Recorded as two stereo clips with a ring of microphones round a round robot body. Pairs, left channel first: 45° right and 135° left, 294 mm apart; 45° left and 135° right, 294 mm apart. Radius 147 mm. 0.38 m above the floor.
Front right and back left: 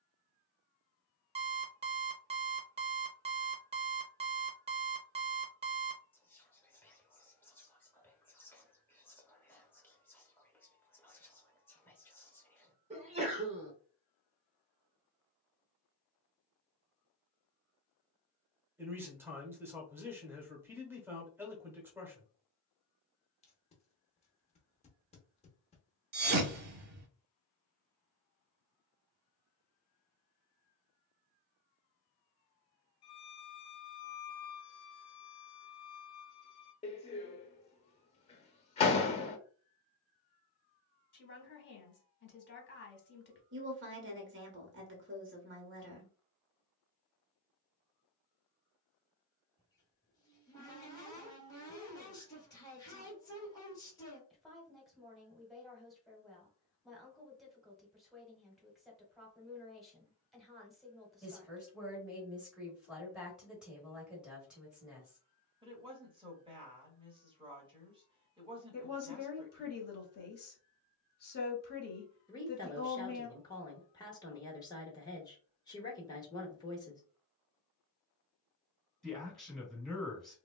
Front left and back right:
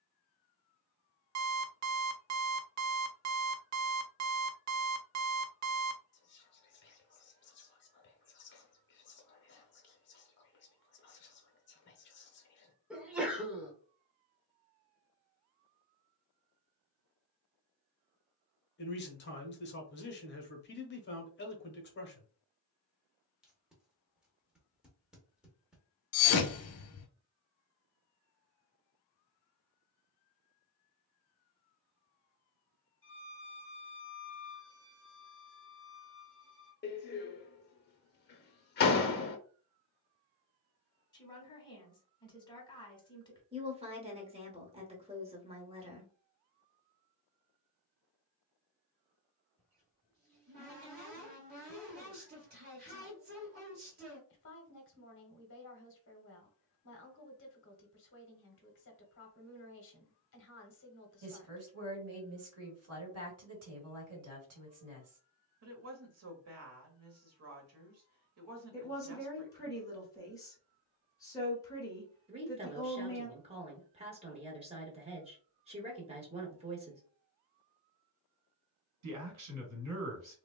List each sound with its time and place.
1.4 s an alarm clock: 155° right, 0.5 m
6.1 s whispering: 35° left, 0.9 m
12.9 s a sneeze: 145° left, 0.8 m
18.8 s a man speaking: 55° left, 0.9 m
23.4 s tape being pulled: 50° right, 0.8 m
26.1 s a thud: 80° left, 0.6 m
33.0 s a violin: 60° right, 0.9 m
36.8 s a door slam: 10° left, 0.6 m
41.1 s a woman speaking: 20° right, 1.0 m
43.5 s a woman speaking: 160° left, 1.0 m
49.6 s a cupboard door: 115° right, 1.2 m
54.3 s a woman speaking: 45° left, 1.0 m
61.2 s a woman speaking: 140° right, 1.8 m
65.6 s a woman speaking: 155° right, 1.3 m
68.7 s a woman speaking: 25° right, 1.2 m
72.3 s a woman speaking: 100° right, 1.0 m
79.0 s a man speaking: 130° right, 1.9 m